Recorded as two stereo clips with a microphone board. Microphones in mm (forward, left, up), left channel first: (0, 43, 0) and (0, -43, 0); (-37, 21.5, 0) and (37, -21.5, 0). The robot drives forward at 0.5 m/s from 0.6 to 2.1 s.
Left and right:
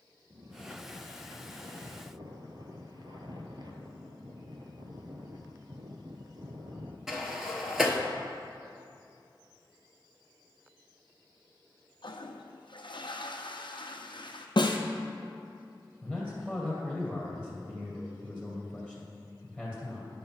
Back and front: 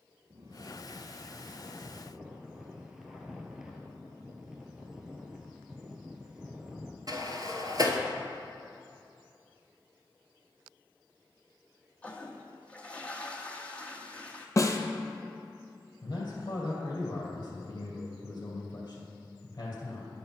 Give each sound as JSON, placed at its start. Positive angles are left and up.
{"t": 0.3, "sound": "snoring", "azimuth_deg": -65, "distance_m": 1.1}
{"t": 7.1, "sound": "a sliding door", "azimuth_deg": -10, "distance_m": 1.0}
{"t": 12.0, "sound": "a toilet flushing", "azimuth_deg": 75, "distance_m": 0.9}
{"t": 14.6, "sound": "a snare drum", "azimuth_deg": 100, "distance_m": 1.1}
{"t": 16.0, "sound": "a man speaking", "azimuth_deg": -175, "distance_m": 2.5}